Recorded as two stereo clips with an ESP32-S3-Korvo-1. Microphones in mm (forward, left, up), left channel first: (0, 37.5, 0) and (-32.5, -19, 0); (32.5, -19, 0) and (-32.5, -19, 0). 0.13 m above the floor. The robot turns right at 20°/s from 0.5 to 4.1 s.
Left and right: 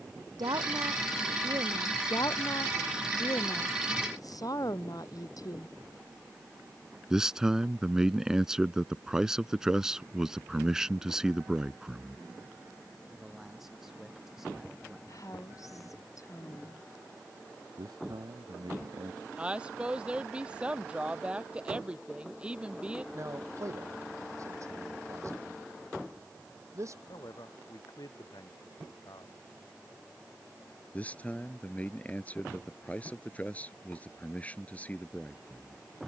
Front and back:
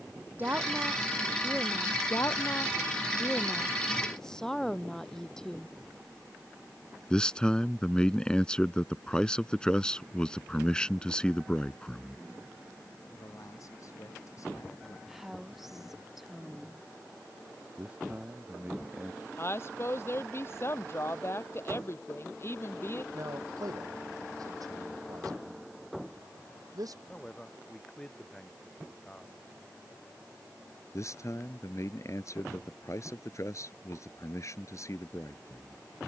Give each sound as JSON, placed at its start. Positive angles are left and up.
{"t": 0.4, "sound": "a woman speaking", "azimuth_deg": -120}
{"t": 2.1, "sound": "a woman speaking", "azimuth_deg": 40}
{"t": 7.1, "sound": "a man speaking", "azimuth_deg": -55}
{"t": 13.1, "sound": "a man speaking", "azimuth_deg": -35}
{"t": 15.1, "sound": "a woman speaking", "azimuth_deg": 95}
{"t": 17.8, "sound": "a man speaking", "azimuth_deg": -105}
{"t": 19.4, "sound": "a woman speaking", "azimuth_deg": -45}
{"t": 23.1, "sound": "a man speaking", "azimuth_deg": -160}
{"t": 27.1, "sound": "a man speaking", "azimuth_deg": 80}
{"t": 30.9, "sound": "a man speaking", "azimuth_deg": 0}